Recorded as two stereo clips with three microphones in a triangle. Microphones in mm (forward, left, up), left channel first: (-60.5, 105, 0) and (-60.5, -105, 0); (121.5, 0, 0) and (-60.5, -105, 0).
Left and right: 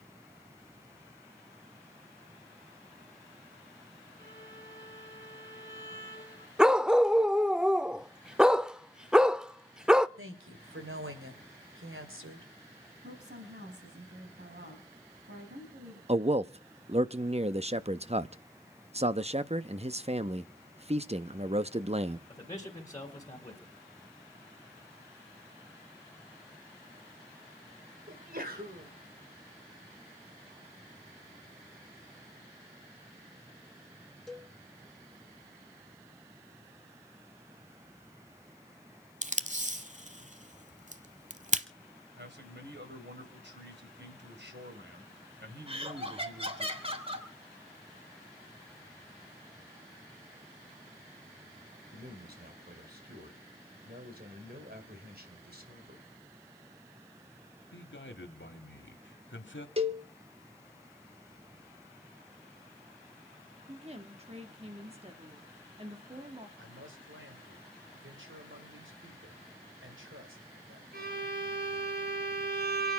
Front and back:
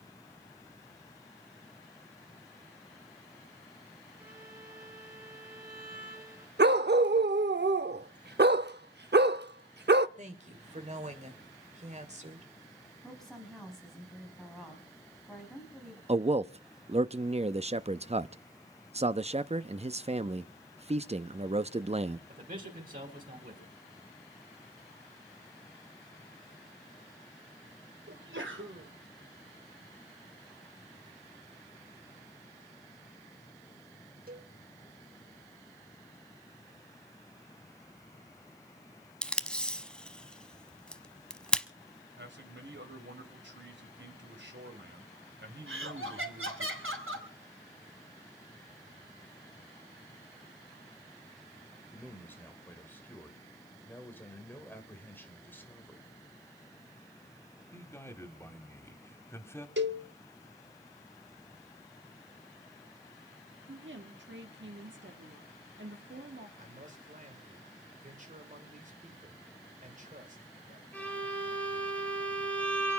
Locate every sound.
4.2 s a violin: 150° left, 3 m
6.6 s a dog barking: 175° right, 0.6 m
10.2 s a woman speaking: 95° right, 3 m
13.0 s a woman speaking: 60° right, 4 m
16.1 s a man speaking: 120° right, 0.6 m
22.3 s a man speaking: 165° left, 4 m
28.1 s a sneeze: 130° right, 3 m
34.3 s a cowbell: straight behind, 1.0 m
39.2 s tape being pulled: 55° right, 0.8 m
42.2 s a man speaking: 120° right, 3.5 m
45.7 s laughter: 150° right, 3 m
51.9 s a man speaking: 50° right, 3 m
57.7 s a man speaking: 105° left, 2.0 m
59.8 s a cowbell: 145° right, 1.3 m
63.7 s a woman speaking: 145° right, 1.5 m
66.6 s a man speaking: 100° right, 3.5 m
70.9 s a violin: 50° right, 4 m